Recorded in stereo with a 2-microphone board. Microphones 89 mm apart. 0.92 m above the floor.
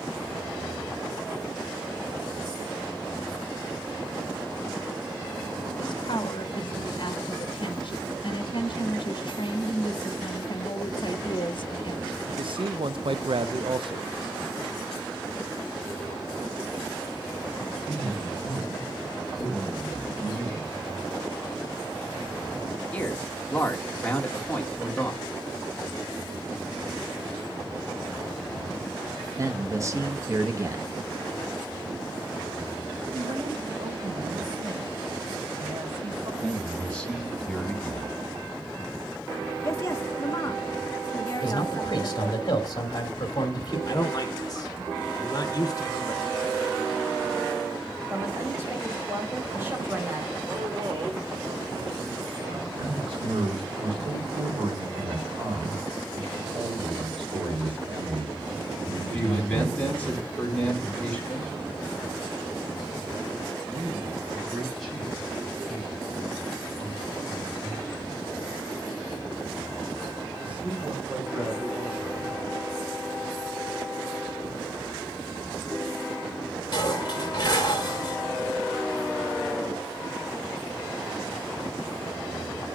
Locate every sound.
5.8 s a woman speaking: 55° left (ahead or behind), 1.0 m
12.3 s a man speaking: 65° right (ahead or behind), 0.6 m
17.9 s a man speaking: 5° right (ahead or behind), 4.5 m
22.9 s a man speaking: 15° left (ahead or behind), 1.7 m
29.4 s a man speaking: 35° right (ahead or behind), 1.0 m
33.1 s a woman speaking: 85° right, 3 m
36.4 s a man speaking: 5° left (ahead or behind), 1.3 m
39.6 s a woman speaking: 30° left (ahead or behind), 0.8 m
41.4 s a man speaking: 45° left (ahead or behind), 2 m
43.9 s a man speaking: 35° left (ahead or behind), 0.8 m
48.1 s a woman speaking: 25° right (ahead or behind), 4 m
50.5 s a man speaking: 50° right (ahead or behind), 2.5 m
52.8 s a man speaking: 80° right, 3.5 m
59.1 s a man speaking: 15° left (ahead or behind), 2.5 m
63.7 s a man speaking: centre (ahead or behind), 7 m
70.3 s a man speaking: 15° right (ahead or behind), 4 m
76.7 s dishes clattering: 45° left (ahead or behind), 2 m